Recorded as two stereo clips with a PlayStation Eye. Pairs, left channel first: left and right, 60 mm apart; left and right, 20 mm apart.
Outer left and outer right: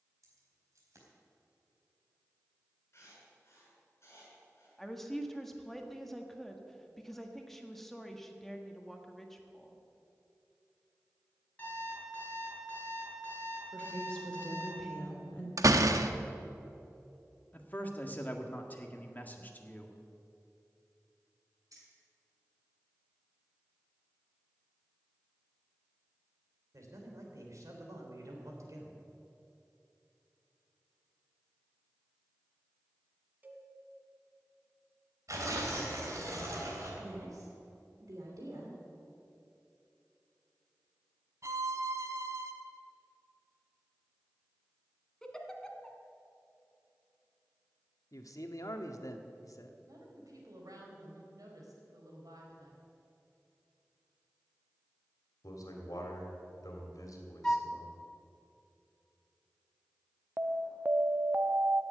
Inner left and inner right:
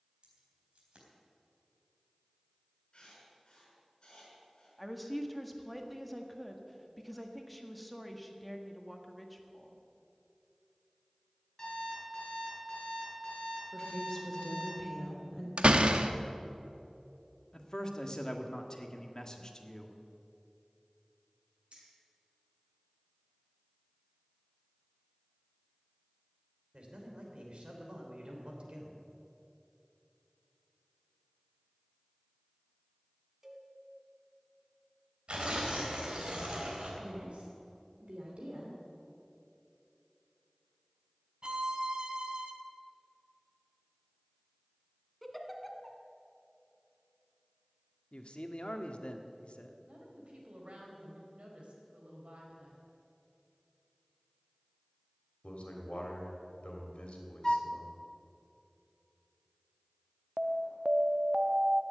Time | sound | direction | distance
0.2 | keys jangling | 55° right (ahead or behind) | 4 m
2.9 | writing | 45° left (ahead or behind) | 6.5 m
4.8 | a woman speaking | 5° left (ahead or behind) | 1.5 m
11.6 | an alarm clock | 30° left (ahead or behind) | 5.5 m
13.7 | a woman speaking | 20° left (ahead or behind) | 3 m
15.6 | a door slam | 65° right (ahead or behind) | 0.9 m
17.5 | a man speaking | 30° left (ahead or behind) | 1.6 m
21.7 | keys jangling | 65° right (ahead or behind) | 5 m
26.7 | a man speaking | 60° right (ahead or behind) | 3 m
33.4 | a cowbell | 30° right (ahead or behind) | 1.9 m
35.3 | tearing paper | 60° right (ahead or behind) | 3 m
37.0 | a woman speaking | 70° right (ahead or behind) | 2.5 m
41.4 | a violin | 60° right (ahead or behind) | 1.8 m
45.2 | a giggle | 10° left (ahead or behind) | 1.3 m
48.1 | a man speaking | 70° left (ahead or behind) | 1.3 m
49.9 | a woman speaking | 80° right | 4 m
55.4 | a man speaking | 75° left (ahead or behind) | 3 m
57.4 | a flute | 15° left (ahead or behind) | 0.5 m
60.4 | an alarm | 30° right (ahead or behind) | 0.5 m